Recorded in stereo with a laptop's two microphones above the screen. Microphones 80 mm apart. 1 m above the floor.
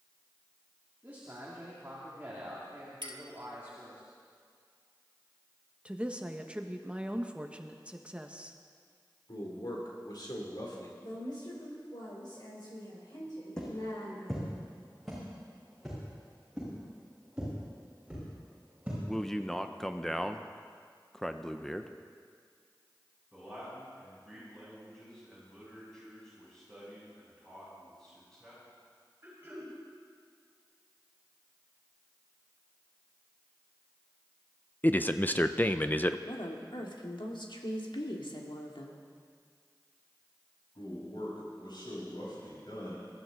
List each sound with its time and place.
1.0 s a man speaking: 25° right (ahead or behind), 1.9 m
3.0 s a clink: 70° right (ahead or behind), 1.2 m
5.8 s a woman speaking: 15° right (ahead or behind), 1.3 m
9.3 s a man speaking: 60° left (ahead or behind), 2.5 m
11.0 s a woman speaking: 60° left (ahead or behind), 4 m
13.6 s footsteps: 10° left (ahead or behind), 3.5 m; by 19.0 s 10° right (ahead or behind), 11 m
19.1 s a man speaking: 5° left (ahead or behind), 0.8 m
23.3 s a man speaking: 5° left (ahead or behind), 7 m
29.2 s throat clearing: 25° right (ahead or behind), 4.5 m
34.8 s a man speaking: 20° left (ahead or behind), 0.5 m
36.3 s a woman speaking: 80° left, 1.9 m
40.8 s a man speaking: 75° left (ahead or behind), 7.5 m